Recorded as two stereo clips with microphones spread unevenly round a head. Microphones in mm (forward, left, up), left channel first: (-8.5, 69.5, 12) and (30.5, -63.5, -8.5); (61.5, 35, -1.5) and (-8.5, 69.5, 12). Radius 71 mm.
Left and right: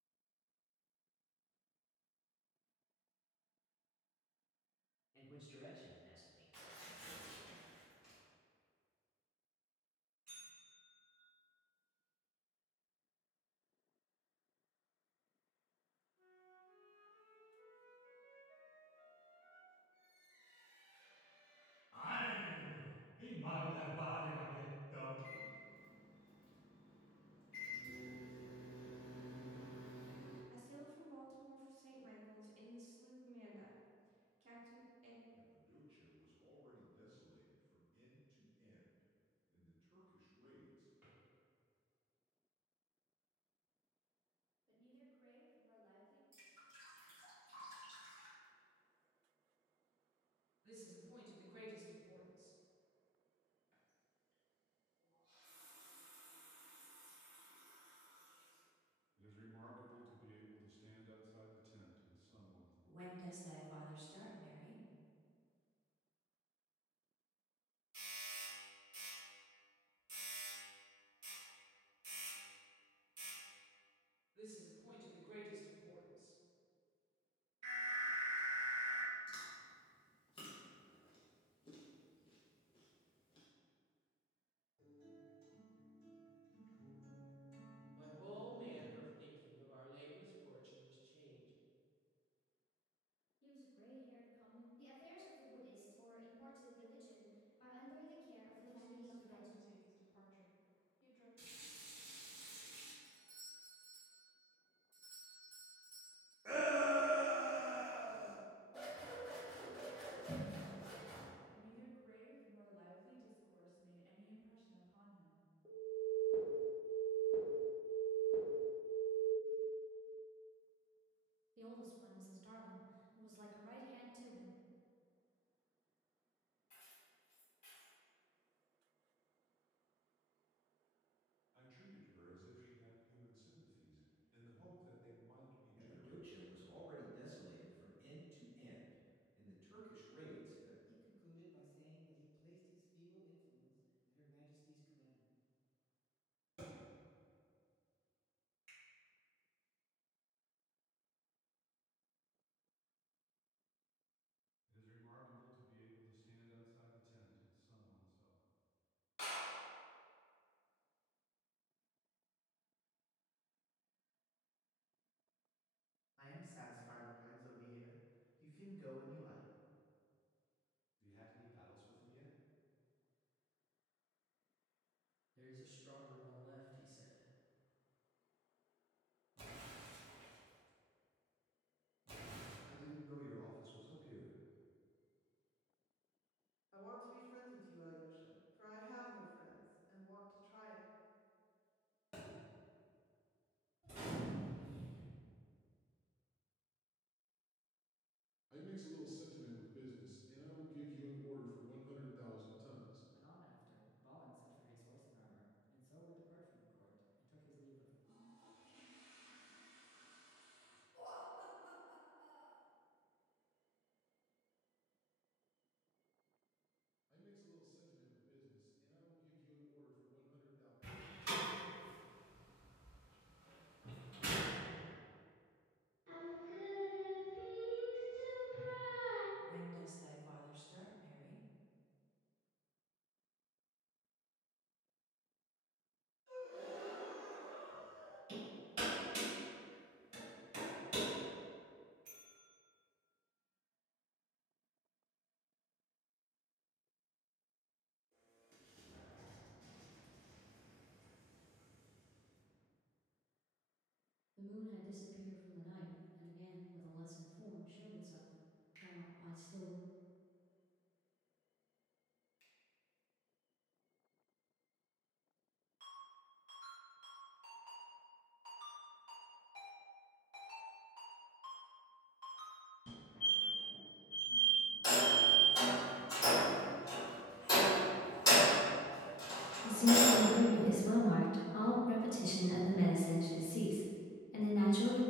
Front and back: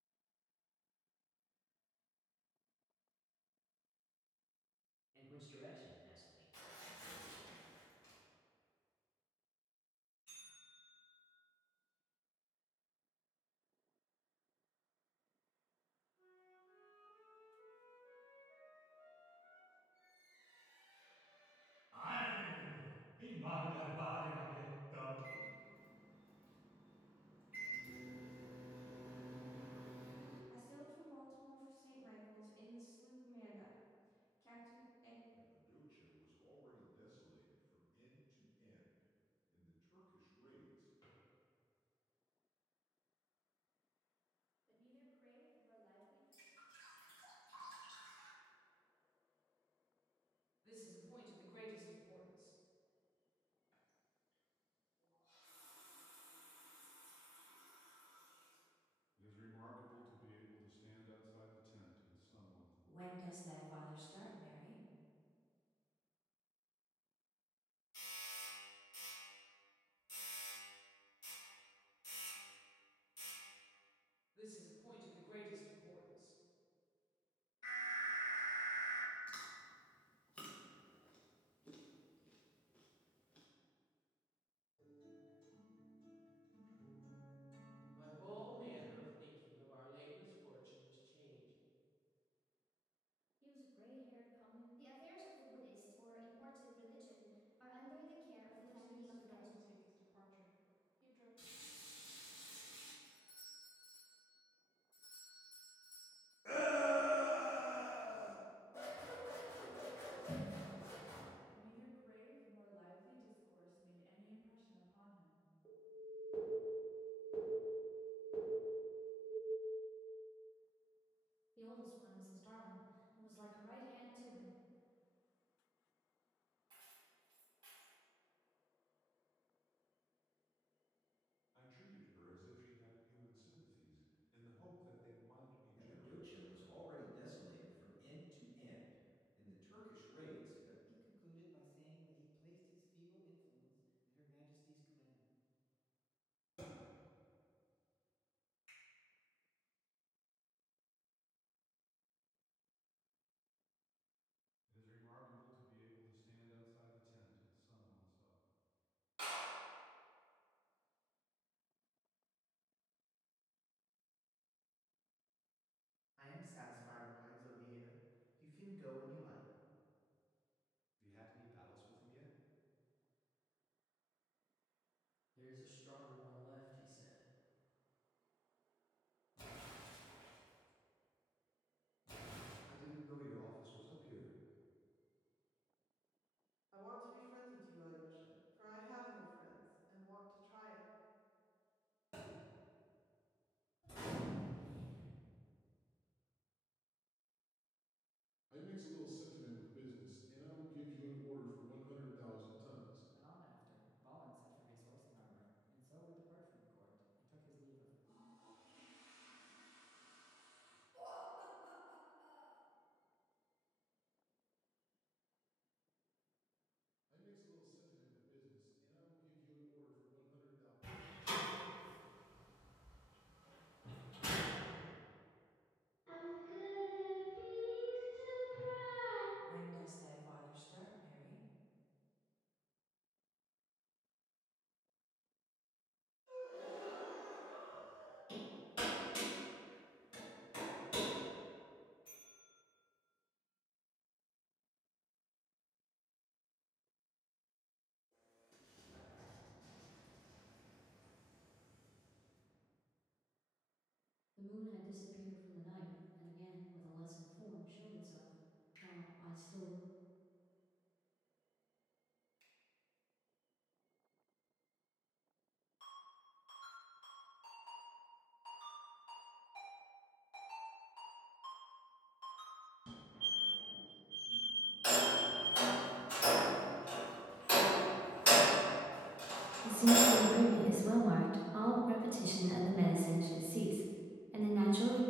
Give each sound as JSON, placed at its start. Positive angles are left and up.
{"t": 5.1, "sound": "a man speaking", "azimuth_deg": 160, "distance_m": 0.6}
{"t": 6.5, "sound": "tearing paper", "azimuth_deg": 10, "distance_m": 0.9}
{"t": 10.3, "sound": "a bell", "azimuth_deg": -45, "distance_m": 1.7}
{"t": 16.2, "sound": "a flute", "azimuth_deg": -60, "distance_m": 0.6}
{"t": 19.9, "sound": "a squeak", "azimuth_deg": -145, "distance_m": 0.6}
{"t": 21.9, "sound": "singing", "azimuth_deg": 145, "distance_m": 1.0}
{"t": 25.2, "sound": "a microwave", "azimuth_deg": 85, "distance_m": 0.8}
{"t": 30.5, "sound": "a woman speaking", "azimuth_deg": -70, "distance_m": 0.6}
{"t": 35.3, "sound": "a man speaking", "azimuth_deg": -35, "distance_m": 0.5}
{"t": 41.0, "sound": "a drawer", "azimuth_deg": 5, "distance_m": 0.9}
{"t": 44.7, "sound": "a woman speaking", "azimuth_deg": -100, "distance_m": 0.7}
{"t": 46.3, "sound": "dripping", "azimuth_deg": -40, "distance_m": 1.6}
{"t": 50.6, "sound": "a woman speaking", "azimuth_deg": -30, "distance_m": 1.9}
{"t": 53.7, "sound": "a running tap", "azimuth_deg": -40, "distance_m": 1.5}
{"t": 59.2, "sound": "a man speaking", "azimuth_deg": -25, "distance_m": 0.7}
{"t": 62.9, "sound": "a woman speaking", "azimuth_deg": -35, "distance_m": 1.2}
{"t": 67.9, "sound": "a doorbell", "azimuth_deg": -25, "distance_m": 1.9}
{"t": 74.3, "sound": "a woman speaking", "azimuth_deg": -80, "distance_m": 1.4}
{"t": 77.6, "sound": "an alarm", "azimuth_deg": -40, "distance_m": 1.7}
{"t": 79.3, "sound": "chewing", "azimuth_deg": 50, "distance_m": 0.5}
{"t": 84.8, "sound": "a guitar", "azimuth_deg": -25, "distance_m": 1.9}
{"t": 88.0, "sound": "a woman speaking", "azimuth_deg": -70, "distance_m": 0.7}
{"t": 93.4, "sound": "a woman speaking", "azimuth_deg": 100, "distance_m": 1.0}
{"t": 94.8, "sound": "a woman speaking", "azimuth_deg": 50, "distance_m": 1.1}
{"t": 98.5, "sound": "a woman speaking", "azimuth_deg": 120, "distance_m": 1.0}
{"t": 101.4, "sound": "a running tap", "azimuth_deg": -25, "distance_m": 1.4}
{"t": 103.0, "sound": "a doorbell", "azimuth_deg": -30, "distance_m": 1.9}
{"t": 106.5, "sound": "a shout", "azimuth_deg": -20, "distance_m": 0.6}
{"t": 108.7, "sound": "scissors", "azimuth_deg": 25, "distance_m": 0.7}
{"t": 111.5, "sound": "a woman speaking", "azimuth_deg": -65, "distance_m": 1.5}
{"t": 115.7, "sound": "an alarm", "azimuth_deg": -55, "distance_m": 0.6}
{"t": 121.6, "sound": "a woman speaking", "azimuth_deg": -100, "distance_m": 0.5}
{"t": 126.7, "sound": "keys jangling", "azimuth_deg": 140, "distance_m": 0.8}
{"t": 131.5, "sound": "a man speaking", "azimuth_deg": -55, "distance_m": 1.4}
{"t": 135.8, "sound": "a man speaking", "azimuth_deg": -5, "distance_m": 1.4}
{"t": 140.9, "sound": "a man speaking", "azimuth_deg": 40, "distance_m": 0.7}
{"t": 146.6, "sound": "a thud", "azimuth_deg": -20, "distance_m": 1.9}
{"t": 148.7, "sound": "a finger snap", "azimuth_deg": -60, "distance_m": 1.4}
{"t": 154.7, "sound": "a man speaking", "azimuth_deg": -25, "distance_m": 1.9}
{"t": 159.2, "sound": "a clap", "azimuth_deg": 155, "distance_m": 0.8}
{"t": 166.2, "sound": "a man speaking", "azimuth_deg": 50, "distance_m": 0.8}
{"t": 171.0, "sound": "a man speaking", "azimuth_deg": 50, "distance_m": 0.5}
{"t": 175.3, "sound": "a man speaking", "azimuth_deg": -75, "distance_m": 1.7}
{"t": 179.4, "sound": "an explosion", "azimuth_deg": -35, "distance_m": 0.7}
{"t": 182.7, "sound": "a man speaking", "azimuth_deg": -10, "distance_m": 1.1}
{"t": 186.7, "sound": "a woman speaking", "azimuth_deg": 130, "distance_m": 0.9}
{"t": 192.1, "sound": "a thud", "azimuth_deg": -175, "distance_m": 0.7}
{"t": 193.8, "sound": "a gunshot", "azimuth_deg": -30, "distance_m": 1.4}
{"t": 198.5, "sound": "a man speaking", "azimuth_deg": -135, "distance_m": 0.6}
{"t": 203.1, "sound": "a man speaking", "azimuth_deg": 115, "distance_m": 0.7}
{"t": 208.0, "sound": "a toilet flushing", "azimuth_deg": -5, "distance_m": 1.2}
{"t": 210.9, "sound": "laughter", "azimuth_deg": 125, "distance_m": 0.7}
{"t": 217.1, "sound": "a man speaking", "azimuth_deg": -170, "distance_m": 0.5}
{"t": 220.8, "sound": "a door slam", "azimuth_deg": -60, "distance_m": 1.5}
{"t": 226.1, "sound": "singing", "azimuth_deg": -90, "distance_m": 1.1}
{"t": 229.4, "sound": "a woman speaking", "azimuth_deg": -50, "distance_m": 1.2}
{"t": 236.3, "sound": "a gasp", "azimuth_deg": -80, "distance_m": 1.4}
{"t": 238.3, "sound": "hammering", "azimuth_deg": -25, "distance_m": 1.8}
{"t": 242.1, "sound": "a bell", "azimuth_deg": -45, "distance_m": 0.6}
{"t": 248.1, "sound": "an explosion", "azimuth_deg": -80, "distance_m": 1.7}
{"t": 254.4, "sound": "a woman speaking", "azimuth_deg": -30, "distance_m": 1.6}
{"t": 258.8, "sound": "a finger snap", "azimuth_deg": -15, "distance_m": 1.3}
{"t": 262.4, "sound": "a finger snap", "azimuth_deg": 120, "distance_m": 1.1}
{"t": 265.8, "sound": "a ringtone", "azimuth_deg": -40, "distance_m": 1.2}
{"t": 267.7, "sound": "a ringtone", "azimuth_deg": -15, "distance_m": 1.1}
{"t": 272.9, "sound": "a fire alarm", "azimuth_deg": 70, "distance_m": 1.7}
{"t": 274.8, "sound": "a rattle", "azimuth_deg": 40, "distance_m": 1.1}
{"t": 279.6, "sound": "a woman speaking", "azimuth_deg": 80, "distance_m": 0.6}